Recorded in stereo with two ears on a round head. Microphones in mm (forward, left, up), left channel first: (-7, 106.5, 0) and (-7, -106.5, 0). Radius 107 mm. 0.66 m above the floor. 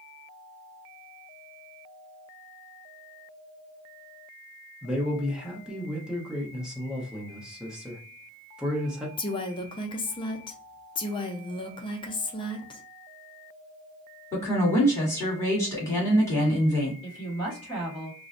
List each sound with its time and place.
4.8 s a man speaking: 5° right (ahead or behind), 0.8 m
9.2 s a woman speaking: 20° left (ahead or behind), 0.5 m
14.3 s a woman speaking: 10° left (ahead or behind), 1.5 m
17.0 s a woman speaking: 20° left (ahead or behind), 1.5 m